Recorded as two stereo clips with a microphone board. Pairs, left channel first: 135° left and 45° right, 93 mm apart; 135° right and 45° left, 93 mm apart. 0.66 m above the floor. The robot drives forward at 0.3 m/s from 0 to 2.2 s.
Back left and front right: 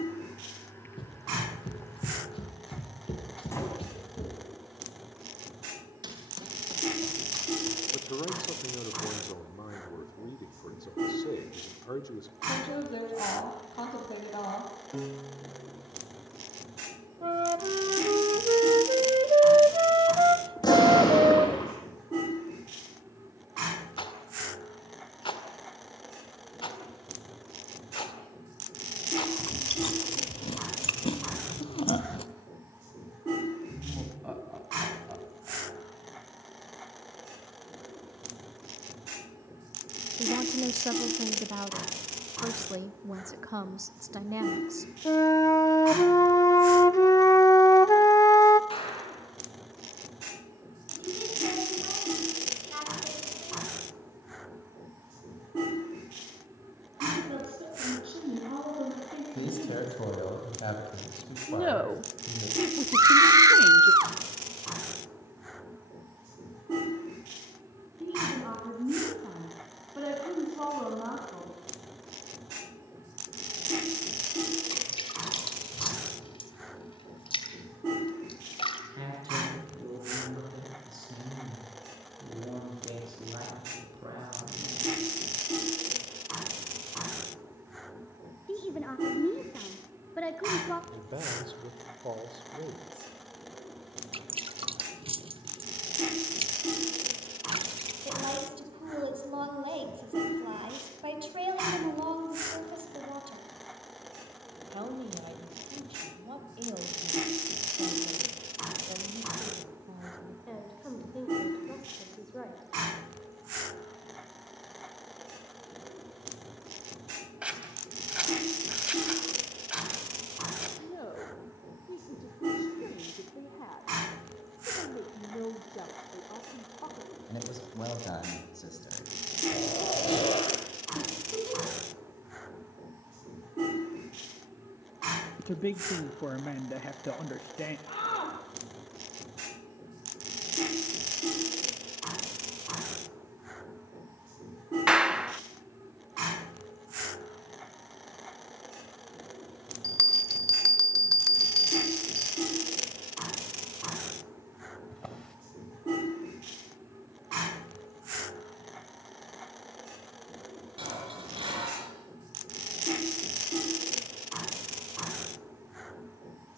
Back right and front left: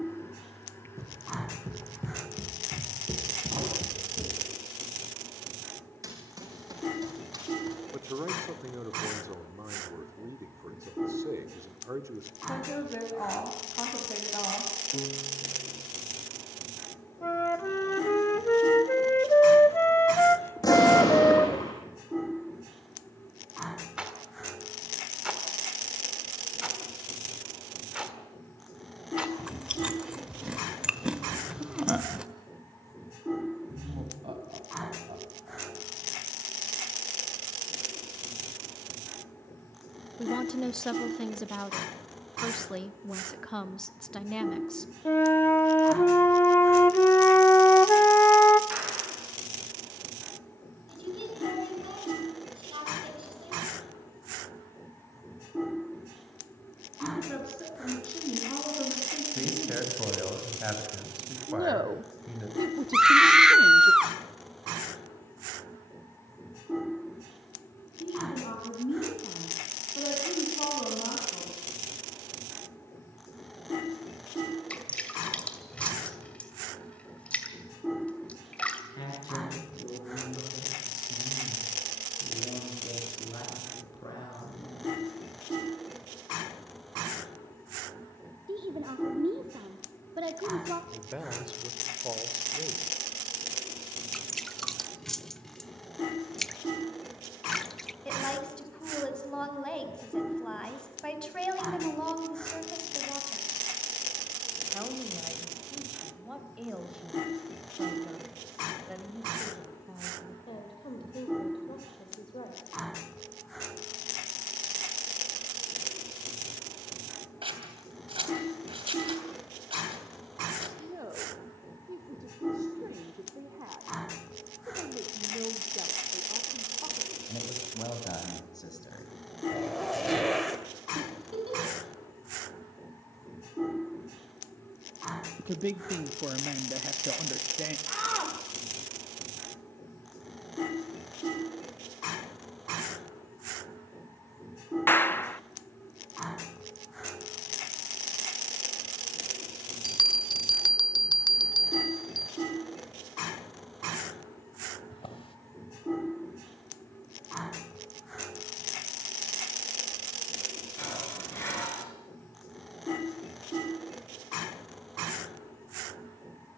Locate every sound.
1.0 s running footsteps: 105° left, 6.5 m; by 4.3 s 125° left, 6.5 m
3.5 s breathing: 75° left, 5.5 m
6.0 s running footsteps: 5° right, 8 m; by 7.8 s 5° left, 8.5 m
7.9 s a man speaking: 95° left, 1.6 m
12.4 s a woman speaking: 160° left, 4 m
14.9 s a piano: 130° right, 1.1 m
17.2 s a flute: 70° right, 1.0 m
20.6 s an explosion: straight behind, 6.5 m
24.0 s a rattle: 125° left, 2.5 m
29.4 s chewing: 125° left, 1.4 m
33.7 s laughter: 30° left, 3.5 m
40.2 s a woman speaking: 60° right, 0.9 m
45.0 s a flute: 170° left, 0.6 m
48.7 s a clap: 120° left, 7 m
50.9 s a woman speaking: 20° left, 10 m
57.0 s a woman speaking: 55° right, 8.5 m
59.4 s a man speaking: 125° left, 4.5 m
61.5 s a woman speaking: 25° left, 1.2 m
62.9 s a scream: 35° right, 0.7 m
68.0 s a woman speaking: 115° right, 4.5 m
74.7 s dripping: 150° left, 2.5 m
78.9 s a man speaking: 90° right, 9.5 m
88.5 s a woman speaking: 60° left, 1.2 m
90.9 s a man speaking: 35° right, 2 m
94.1 s dripping: 50° right, 0.6 m
98.0 s a woman speaking: 55° right, 4 m
104.7 s a woman speaking: 35° right, 3 m
110.5 s a woman speaking: 140° right, 3 m
117.4 s scissors: 30° left, 3 m
120.8 s a woman speaking: 95° left, 1.5 m
127.3 s a man speaking: straight behind, 4 m
129.5 s a zipper: 135° left, 2.5 m
130.9 s a giggle: 55° left, 5.5 m
135.4 s a man speaking: 95° left, 0.9 m
137.9 s a shout: 135° left, 1.6 m
144.9 s a clap: 115° right, 0.6 m
149.8 s a bell: 95° right, 1.1 m
154.9 s a drawer: 145° right, 2 m
160.8 s dishes clattering: 70° right, 6.5 m